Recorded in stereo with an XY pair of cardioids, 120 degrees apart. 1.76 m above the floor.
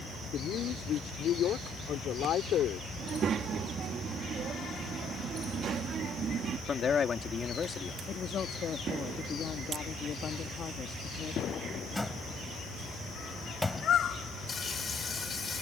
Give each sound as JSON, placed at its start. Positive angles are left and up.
{"t": 0.3, "sound": "a man speaking", "azimuth_deg": 60}
{"t": 3.0, "sound": "a child speaking", "azimuth_deg": -50}
{"t": 6.7, "sound": "a man speaking", "azimuth_deg": 35}
{"t": 8.1, "sound": "a woman speaking", "azimuth_deg": 45}
{"t": 11.9, "sound": "a door slam", "azimuth_deg": 10}
{"t": 14.5, "sound": "frying", "azimuth_deg": 35}